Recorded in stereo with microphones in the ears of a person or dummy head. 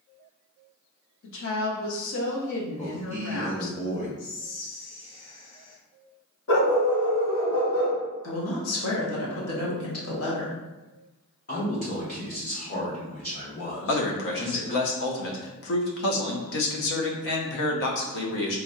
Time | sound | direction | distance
1.2 | a woman speaking | 75° left (ahead or behind) | 0.9 m
2.8 | a man speaking | 35° left (ahead or behind) | 1.1 m
4.2 | whispering | 80° left | 0.7 m
6.5 | a dog barking | 60° left (ahead or behind) | 1.7 m
8.2 | a woman speaking | 85° left | 1.2 m
11.5 | a man speaking | 45° left (ahead or behind) | 1.3 m
13.9 | a man speaking | 65° left (ahead or behind) | 0.6 m